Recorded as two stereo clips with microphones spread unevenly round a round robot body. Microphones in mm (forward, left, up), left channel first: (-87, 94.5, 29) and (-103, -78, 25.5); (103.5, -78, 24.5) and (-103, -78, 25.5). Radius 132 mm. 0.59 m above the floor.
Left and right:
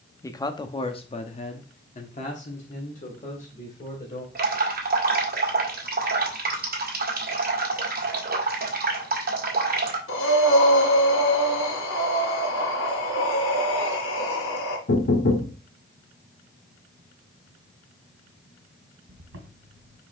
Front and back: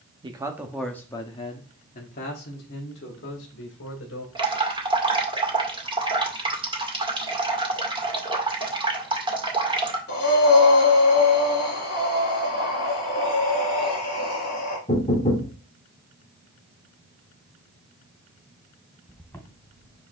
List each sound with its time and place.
0.2 s a man speaking: 140° left, 0.9 m; by 4.2 s 30° left, 2.5 m
4.3 s dripping: 115° right, 2 m
10.1 s breathing: 55° left, 1.7 m
14.9 s knocking: 60° left, 1.2 m
19.1 s footsteps: 85° right, 2.5 m